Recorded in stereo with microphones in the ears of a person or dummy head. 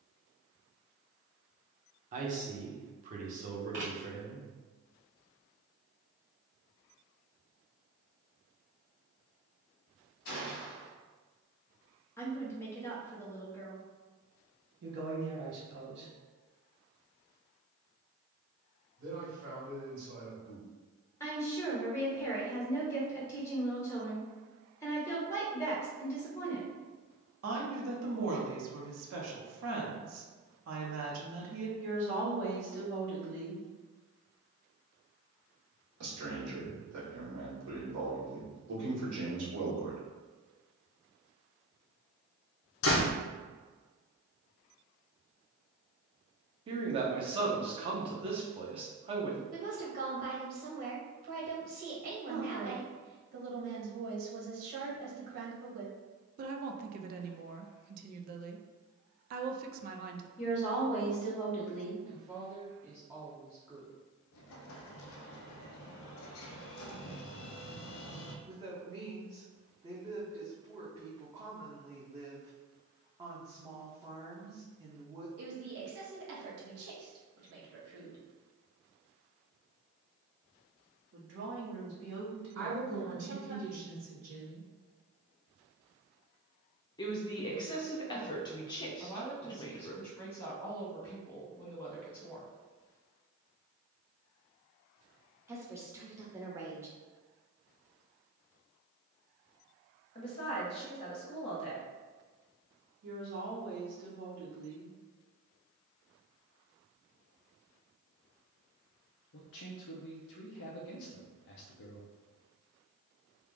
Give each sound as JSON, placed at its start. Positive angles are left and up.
{"t": 2.1, "sound": "a man speaking", "side_deg": -50, "distance_m": 1.0}
{"t": 3.7, "sound": "writing", "side_deg": -40, "distance_m": 1.7}
{"t": 10.2, "sound": "a gunshot", "side_deg": 45, "distance_m": 1.4}
{"t": 12.2, "sound": "a woman speaking", "side_deg": 15, "distance_m": 1.0}
{"t": 14.8, "sound": "a man speaking", "side_deg": -70, "distance_m": 1.4}
{"t": 19.0, "sound": "a man speaking", "side_deg": -50, "distance_m": 1.7}
{"t": 21.2, "sound": "a woman speaking", "side_deg": 15, "distance_m": 1.4}
{"t": 27.4, "sound": "a woman speaking", "side_deg": -75, "distance_m": 1.0}
{"t": 31.8, "sound": "a woman speaking", "side_deg": -75, "distance_m": 1.5}
{"t": 36.0, "sound": "a man speaking", "side_deg": -75, "distance_m": 1.6}
{"t": 42.8, "sound": "a door slam", "side_deg": 65, "distance_m": 0.6}
{"t": 46.7, "sound": "a man speaking", "side_deg": -30, "distance_m": 0.7}
{"t": 49.5, "sound": "a woman speaking", "side_deg": -55, "distance_m": 1.2}
{"t": 52.3, "sound": "a woman speaking", "side_deg": -75, "distance_m": 1.4}
{"t": 56.4, "sound": "a woman speaking", "side_deg": -50, "distance_m": 0.5}
{"t": 60.4, "sound": "a woman speaking", "side_deg": 25, "distance_m": 1.2}
{"t": 62.0, "sound": "a woman speaking", "side_deg": -10, "distance_m": 0.6}
{"t": 64.3, "sound": "an explosion", "side_deg": 80, "distance_m": 0.6}
{"t": 68.5, "sound": "a woman speaking", "side_deg": -20, "distance_m": 0.7}
{"t": 75.4, "sound": "a woman speaking", "side_deg": -75, "distance_m": 1.4}
{"t": 81.1, "sound": "a woman speaking", "side_deg": -70, "distance_m": 1.4}
{"t": 82.5, "sound": "a woman speaking", "side_deg": -85, "distance_m": 1.9}
{"t": 87.0, "sound": "a woman speaking", "side_deg": 25, "distance_m": 0.6}
{"t": 89.0, "sound": "a woman speaking", "side_deg": 15, "distance_m": 1.7}
{"t": 95.5, "sound": "a woman speaking", "side_deg": -10, "distance_m": 0.8}
{"t": 100.2, "sound": "a woman speaking", "side_deg": 35, "distance_m": 1.3}
{"t": 103.0, "sound": "a woman speaking", "side_deg": -75, "distance_m": 1.1}
{"t": 109.3, "sound": "a man speaking", "side_deg": 60, "distance_m": 0.5}